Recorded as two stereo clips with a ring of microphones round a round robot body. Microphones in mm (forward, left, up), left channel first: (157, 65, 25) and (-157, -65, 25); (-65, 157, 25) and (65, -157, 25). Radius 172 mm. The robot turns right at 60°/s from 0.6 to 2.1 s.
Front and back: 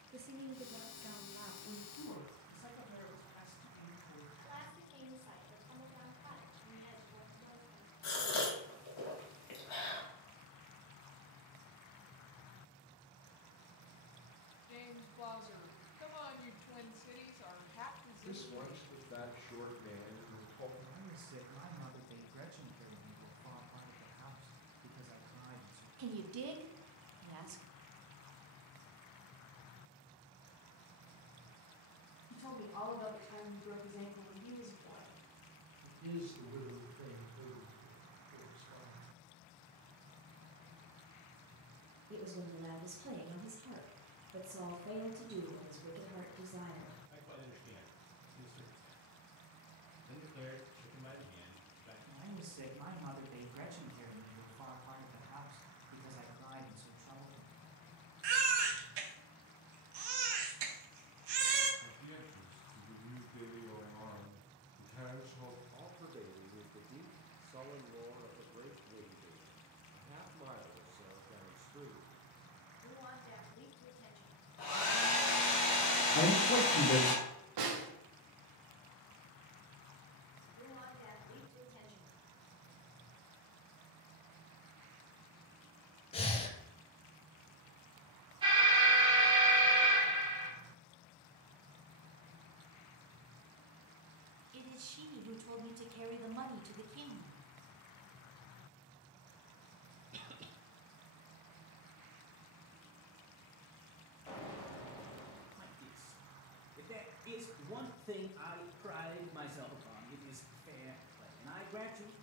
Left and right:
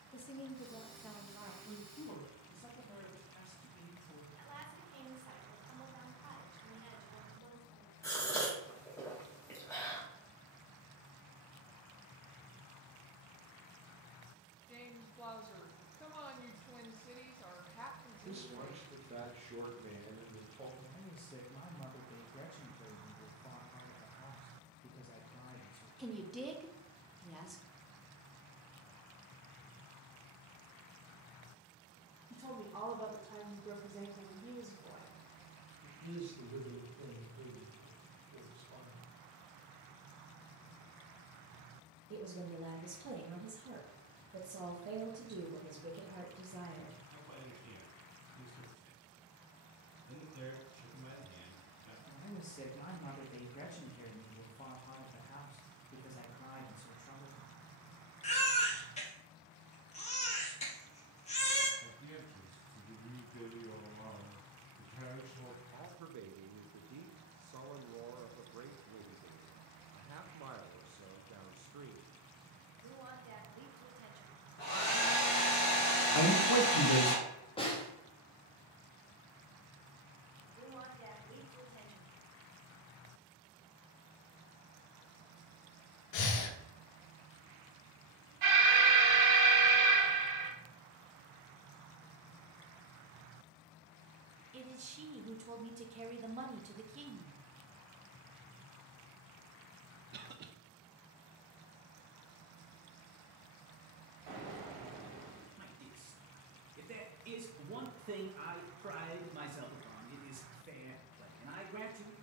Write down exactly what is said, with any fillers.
The singing did not sound loud. Impure. The second word has to be impure. At last it came inside and tumbled down flat on the edge of the James Blauser. Come on, you Twin Cities, our captains. This lunch, the fat, short man in the tall. I was sick. My mother gave Gretchen for me to fall out of the house because I cried. Can you dig? Yes. He told me all about the time he broke his ankle when he was a boy. It is the little thing moving for his father. It was when the lad was playing on his harp, but Saul failed to do what his wicked heart desired. I quite understand. Then Claire shook him by the hand. I was sick. My mother gave Gretchen care me to fall out of the house because I cried and so troubled her. At the entrance to the new baby on line, the carriage hall all-pervading with the deep, sullen roar of a great wind gale, a half mile or so down the street. We want that leap to attention. I'm quite convinced. We want that leap to attention. It is she who told me to carry the money to the king. Is one thing I pride myself upon. It is fair play. And I grant you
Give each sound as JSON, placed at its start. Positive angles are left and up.
{"t": 0.1, "sound": "a woman speaking", "azimuth_deg": 170, "distance_m": 0.7}
{"t": 1.6, "sound": "a man speaking", "azimuth_deg": 30, "distance_m": 1.0}
{"t": 4.4, "sound": "a woman speaking", "azimuth_deg": -85, "distance_m": 1.4}
{"t": 8.0, "sound": "a gasp", "azimuth_deg": 30, "distance_m": 1.5}
{"t": 14.7, "sound": "a woman speaking", "azimuth_deg": 25, "distance_m": 0.8}
{"t": 18.2, "sound": "a man speaking", "azimuth_deg": -10, "distance_m": 1.2}
{"t": 20.8, "sound": "a man speaking", "azimuth_deg": 180, "distance_m": 0.6}
{"t": 26.0, "sound": "a woman speaking", "azimuth_deg": -155, "distance_m": 0.8}
{"t": 32.3, "sound": "a woman speaking", "azimuth_deg": 10, "distance_m": 1.0}
{"t": 35.8, "sound": "a man speaking", "azimuth_deg": -105, "distance_m": 1.5}
{"t": 42.1, "sound": "a woman speaking", "azimuth_deg": -110, "distance_m": 1.1}
{"t": 47.1, "sound": "a man speaking", "azimuth_deg": -25, "distance_m": 2.5}
{"t": 52.1, "sound": "a man speaking", "azimuth_deg": 180, "distance_m": 1.0}
{"t": 58.2, "sound": "a baby crying", "azimuth_deg": -175, "distance_m": 0.9}
{"t": 61.8, "sound": "a man speaking", "azimuth_deg": 60, "distance_m": 2.5}
{"t": 65.7, "sound": "a man speaking", "azimuth_deg": -90, "distance_m": 0.5}
{"t": 72.7, "sound": "a woman speaking", "azimuth_deg": -35, "distance_m": 1.0}
{"t": 74.6, "sound": "a hair dryer", "azimuth_deg": 50, "distance_m": 1.7}
{"t": 76.2, "sound": "a man speaking", "azimuth_deg": 80, "distance_m": 0.7}
{"t": 77.6, "sound": "a snare drum", "azimuth_deg": -175, "distance_m": 0.8}
{"t": 80.4, "sound": "a woman speaking", "azimuth_deg": 10, "distance_m": 1.7}
{"t": 86.1, "sound": "breathing", "azimuth_deg": 95, "distance_m": 0.6}
{"t": 88.4, "sound": "an alarm", "azimuth_deg": -85, "distance_m": 1.3}
{"t": 94.5, "sound": "a man speaking", "azimuth_deg": -130, "distance_m": 0.8}
{"t": 100.1, "sound": "a cough", "azimuth_deg": -105, "distance_m": 0.6}
{"t": 104.3, "sound": "an explosion", "azimuth_deg": -50, "distance_m": 1.7}
{"t": 105.6, "sound": "a man speaking", "azimuth_deg": -90, "distance_m": 0.6}